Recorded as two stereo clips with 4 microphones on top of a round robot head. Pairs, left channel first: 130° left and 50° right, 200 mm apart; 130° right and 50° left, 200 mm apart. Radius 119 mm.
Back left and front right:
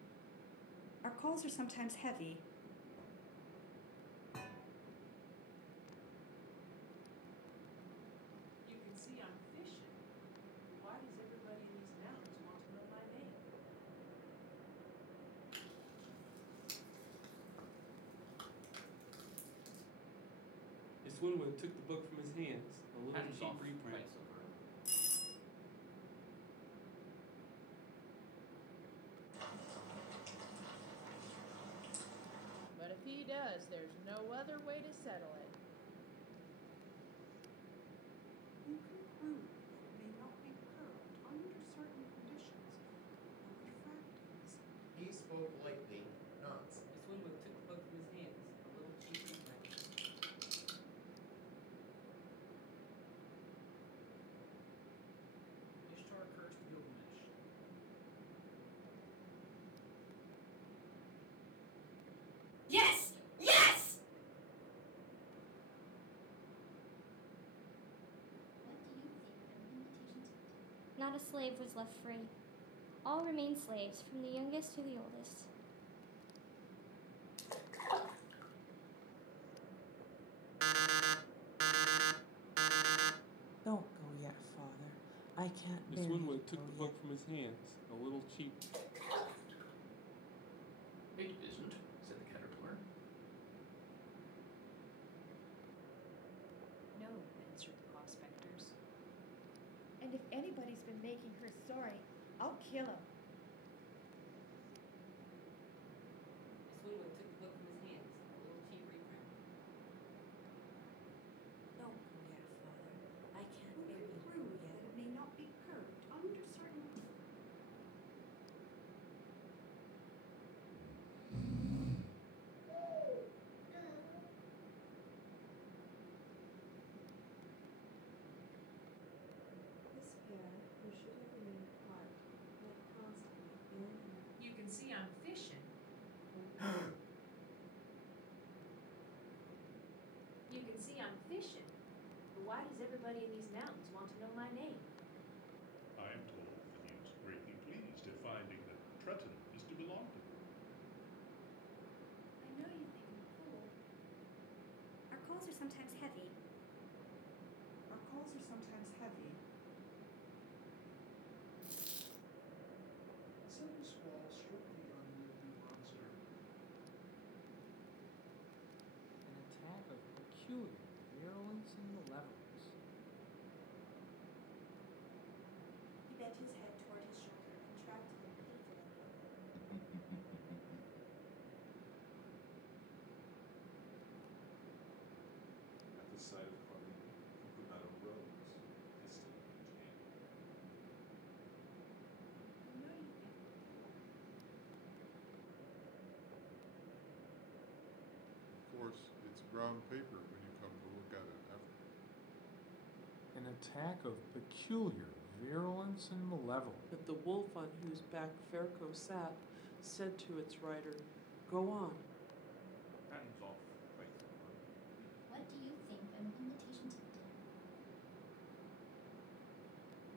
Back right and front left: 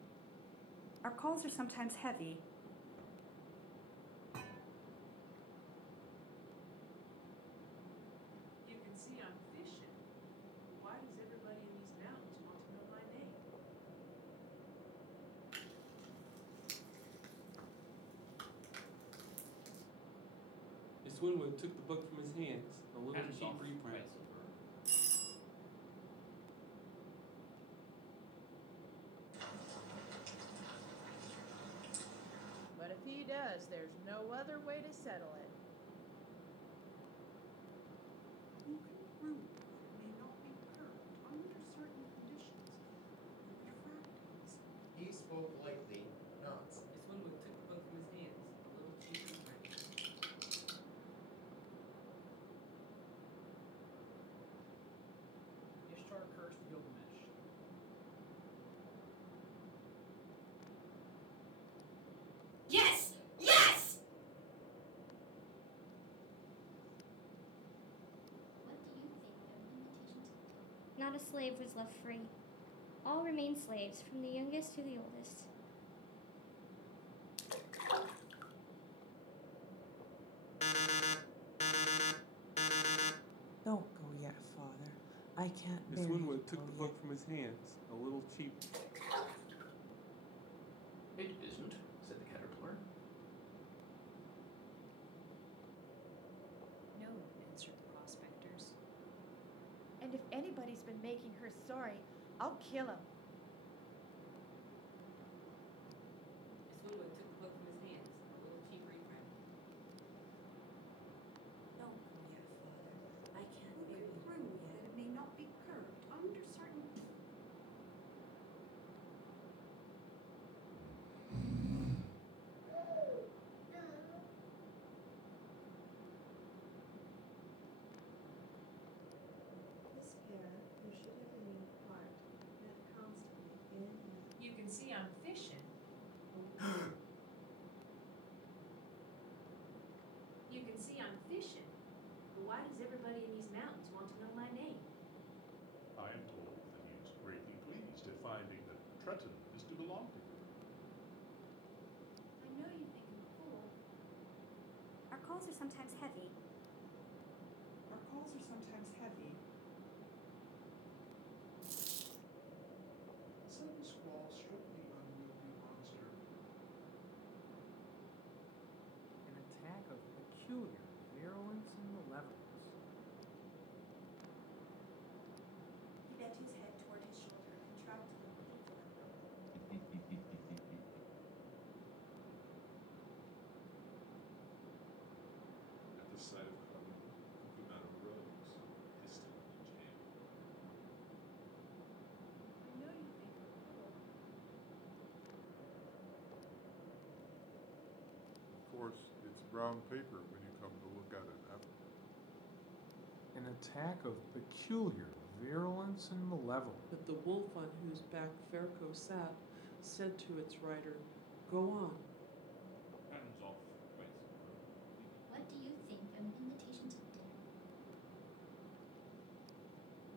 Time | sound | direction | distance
1.0 | a woman speaking | 155° left | 0.9 m
3.0 | writing | 65° left | 2.5 m
4.3 | a thud | 45° left | 1.9 m
8.6 | a woman speaking | 15° left | 4 m
15.5 | tearing paper | 20° left | 2.5 m
21.0 | a man speaking | 10° right | 1.7 m
23.1 | a man speaking | 100° right | 1.5 m
24.9 | a doorbell | 90° left | 1.6 m
29.3 | frying | 30° left | 4.5 m
32.8 | a woman speaking | 10° right | 0.6 m
38.6 | a woman speaking | 40° left | 1.8 m
45.0 | a woman speaking | 90° right | 2.5 m
46.9 | a man speaking | 45° left | 3.5 m
49.0 | a crack | 30° right | 2 m
55.9 | a man speaking | 145° left | 2.5 m
62.7 | a shout | 30° left | 4.5 m
68.6 | a woman speaking | 35° left | 5 m
71.0 | a woman speaking | 105° right | 0.8 m
77.4 | a splash | 150° right | 0.6 m
80.6 | an alarm clock | 70° right | 0.6 m
83.7 | a woman speaking | straight behind | 0.6 m
85.9 | a man speaking | 165° left | 0.7 m
88.6 | a splash | 15° left | 4 m
91.2 | a man speaking | 45° right | 1.8 m
97.0 | a woman speaking | 35° left | 1.0 m
100.0 | a woman speaking | 135° left | 0.9 m
106.7 | a man speaking | 15° left | 5 m
111.8 | a woman speaking | 40° left | 2 m
113.8 | a woman speaking | 5° left | 1.7 m
117.0 | a snare drum | 30° left | 5 m
120.8 | snoring | 15° left | 3 m
123.7 | a child speaking | 15° left | 5.5 m
129.9 | a woman speaking | 10° left | 5.5 m
134.4 | a woman speaking | 5° right | 3.5 m
136.6 | a gasp | 145° right | 1.0 m
140.5 | a woman speaking | 35° left | 5 m
146.0 | a man speaking | 165° left | 1.4 m
152.4 | a woman speaking | straight ahead | 4 m
155.1 | a woman speaking | 155° left | 1.0 m
157.9 | a woman speaking | straight behind | 1.1 m
161.6 | a dropped coin | 35° left | 0.7 m
163.4 | a man speaking | 25° left | 4 m
169.3 | a man speaking | 165° left | 0.6 m
176.1 | a woman speaking | 10° left | 4 m
179.6 | laughter | 165° right | 1.1 m
186.0 | a man speaking | 30° left | 4 m
192.6 | a woman speaking | 145° left | 2.5 m
198.5 | a man speaking | 55° right | 0.8 m
203.3 | a man speaking | 175° left | 0.6 m
206.9 | a woman speaking | 45° left | 1.0 m
213.1 | a man speaking | 155° right | 0.8 m
215.3 | a woman speaking | 55° left | 4 m